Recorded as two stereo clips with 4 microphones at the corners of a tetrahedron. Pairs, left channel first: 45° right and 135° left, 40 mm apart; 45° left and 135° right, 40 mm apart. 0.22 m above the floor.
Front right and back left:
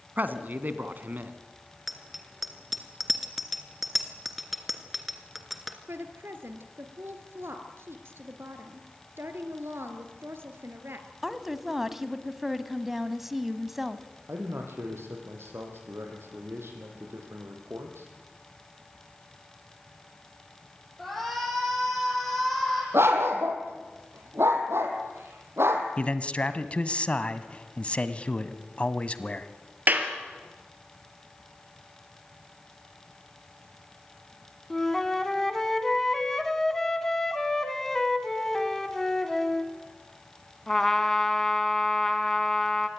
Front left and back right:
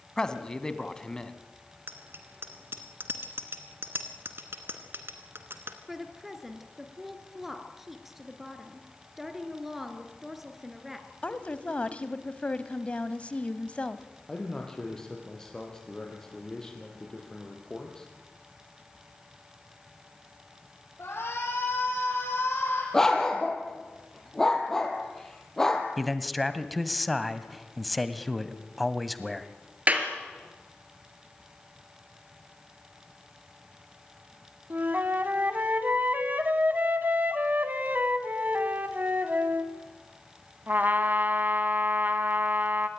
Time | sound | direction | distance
0.2 | a man speaking | 115° left | 1.9 m
1.9 | a bicycle bell | 135° right | 2 m
5.9 | a woman speaking | 145° left | 3 m
11.2 | a woman speaking | 55° left | 1.5 m
14.3 | a man speaking | 125° left | 6 m
21.0 | a shout | 40° left | 7 m
22.9 | a dog barking | 125° left | 3 m
26.0 | a man speaking | 45° right | 1.4 m
29.9 | a clap | straight behind | 3.5 m
34.7 | a flute | 120° right | 1.4 m
40.7 | a trumpet | 120° right | 1.5 m